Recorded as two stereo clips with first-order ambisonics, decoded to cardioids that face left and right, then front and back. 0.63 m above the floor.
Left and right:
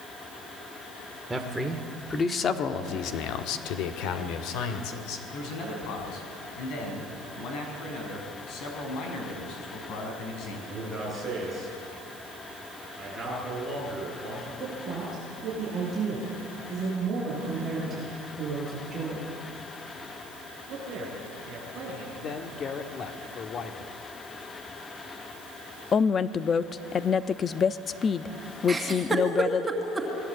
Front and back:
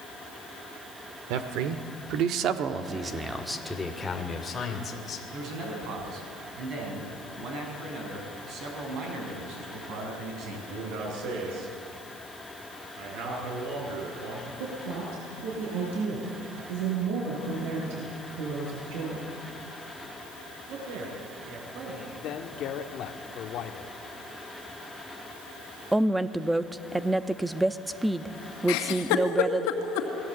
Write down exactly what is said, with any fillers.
Jeffrey produced several of these nails to the Academy of Sciences. There was another pause, and then, one after another, several minor differences were brought up and examined. God says, I have no longer the plot with the idea is in more than narrative words of joy. Look there, then Garrett left for Wyvern. On went the boat at Natick's best speed, which seemed no better than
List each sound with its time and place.
1.3 s a man speaking: 170° right, 2 m; by 5.2 s 65° left, 3 m
5.3 s a man speaking: 130° left, 5.5 m
10.7 s a man speaking: straight behind, 8.5 m
14.6 s a woman speaking: 165° right, 9 m
20.7 s a man speaking: 155° right, 9.5 m
22.2 s a man speaking: 40° left, 1.9 m
25.9 s a woman speaking: 110° left, 0.6 m
28.7 s a giggle: 10° right, 2 m